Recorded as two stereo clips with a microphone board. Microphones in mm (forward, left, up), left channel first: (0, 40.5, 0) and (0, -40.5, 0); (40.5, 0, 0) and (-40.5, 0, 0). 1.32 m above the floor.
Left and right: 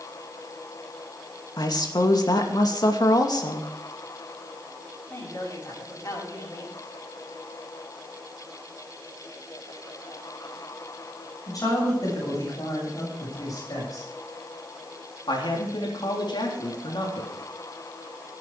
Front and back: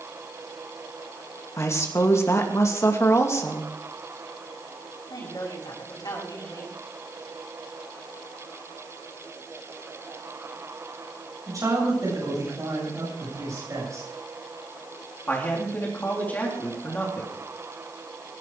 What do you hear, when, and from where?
1.6 s a woman speaking: 55° left, 2.5 m
5.1 s a woman speaking: 35° left, 7.5 m
11.5 s a man speaking: 130° left, 7 m
15.3 s a man speaking: 70° left, 3 m